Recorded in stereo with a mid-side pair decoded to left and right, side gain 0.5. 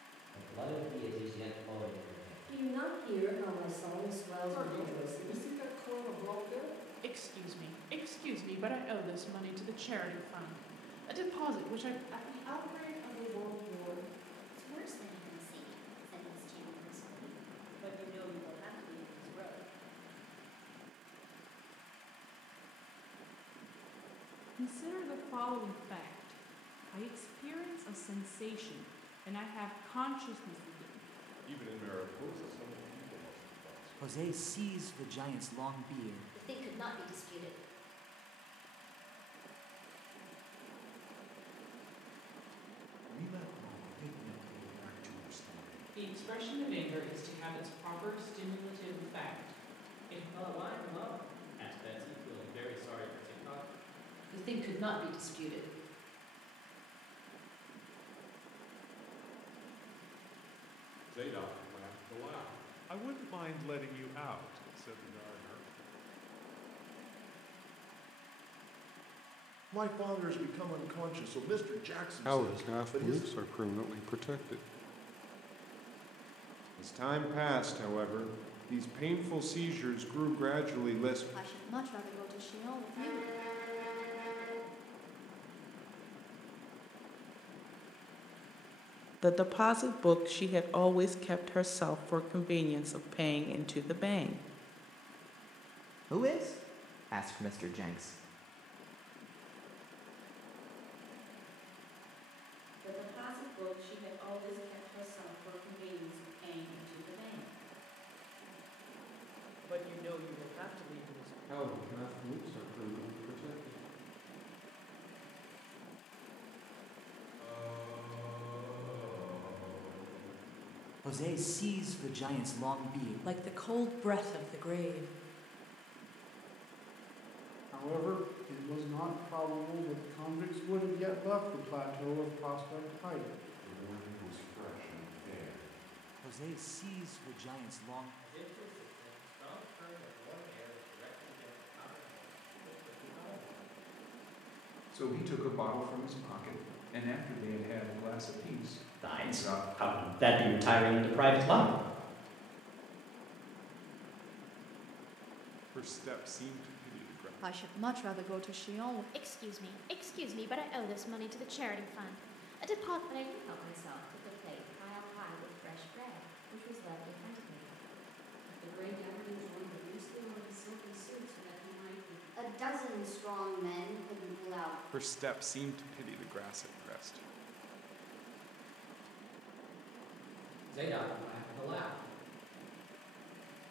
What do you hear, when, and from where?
0.3 s a man speaking: 25° right, 3 m
2.5 s a woman speaking: 60° right, 3.5 m
4.5 s a man speaking: 70° left, 2 m
7.0 s a woman speaking: 65° right, 1.0 m
12.1 s a woman speaking: 55° right, 3 m
14.5 s a woman speaking: 35° right, 3 m
17.8 s a woman speaking: 30° right, 2.5 m
24.6 s a woman speaking: 15° left, 1.0 m
31.5 s a man speaking: 20° right, 1.5 m
34.0 s a man speaking: 60° right, 0.6 m
36.4 s a woman speaking: 25° left, 2 m
43.1 s a man speaking: 65° right, 1.2 m
46.0 s a woman speaking: 60° right, 3.5 m
50.3 s a man speaking: 50° left, 2.5 m
54.3 s a woman speaking: 40° right, 3 m
61.1 s a man speaking: 35° left, 1.9 m
62.9 s a man speaking: 15° left, 1.0 m
69.7 s a man speaking: 50° right, 1.1 m
72.2 s a man speaking: 10° left, 0.5 m
76.8 s a man speaking: 45° right, 0.8 m
81.3 s a woman speaking: 45° left, 1.3 m
83.0 s a violin: 60° right, 3.5 m
89.2 s a woman speaking: 10° left, 0.5 m
96.1 s a man speaking: 15° right, 0.6 m
102.8 s a woman speaking: 65° right, 3 m
109.7 s a woman speaking: 30° right, 1.5 m
111.5 s a man speaking: 30° right, 1.5 m
117.4 s singing: 45° left, 2.5 m
121.0 s a man speaking: 5° left, 1.2 m
123.2 s a woman speaking: 20° left, 1.1 m
127.7 s a man speaking: 20° left, 1.7 m
133.6 s a man speaking: 60° right, 3.5 m
136.2 s a man speaking: 25° right, 0.7 m
138.2 s a man speaking: 45° right, 3 m
144.9 s a man speaking: 55° left, 1.9 m
149.0 s a man speaking: 35° right, 2.5 m
155.8 s a man speaking: 50° right, 0.6 m
157.4 s a woman speaking: 40° right, 0.7 m
159.1 s a woman speaking: 20° left, 0.9 m
163.1 s a woman speaking: 60° right, 1.5 m
168.5 s a woman speaking: 70° right, 3.5 m
172.4 s a woman speaking: 30° right, 2.5 m
174.9 s a man speaking: 50° right, 0.5 m
180.7 s a man speaking: 65° right, 3 m